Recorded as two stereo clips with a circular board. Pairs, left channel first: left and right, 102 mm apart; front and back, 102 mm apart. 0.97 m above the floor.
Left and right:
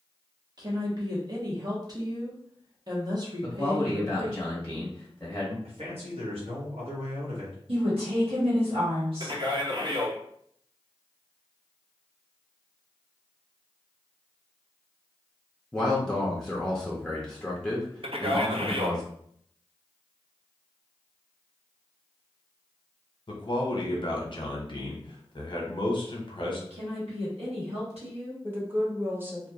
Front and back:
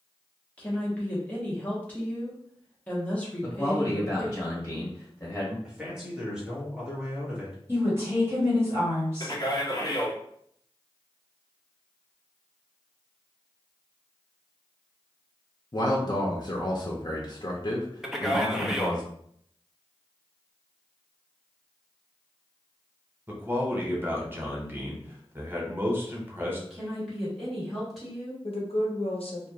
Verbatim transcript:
Can I be of any help to you, and thus A repay quality your about favor?" John Dean that had I fancy there's no other way out of it. He would take him in his arms. The guy in the field. Wild dogs are also very destructive The and guy in the often field. cause The quality about John Dean that had most impressed Can I be of any help to you? With a good will, said the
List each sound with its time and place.
0.6 s a woman speaking: 70° right, 0.9 m
3.4 s a man speaking: 40° left, 0.9 m
5.7 s a man speaking: 100° right, 1.2 m
7.7 s a woman speaking: 115° right, 1.3 m
9.2 s a man speaking: 50° right, 0.9 m
15.7 s a man speaking: 10° left, 0.5 m
18.0 s a man speaking: 95° right, 0.6 m
23.3 s a man speaking: 115° left, 0.7 m
26.7 s a woman speaking: 90° right, 1.6 m
28.4 s a woman speaking: 20° right, 0.8 m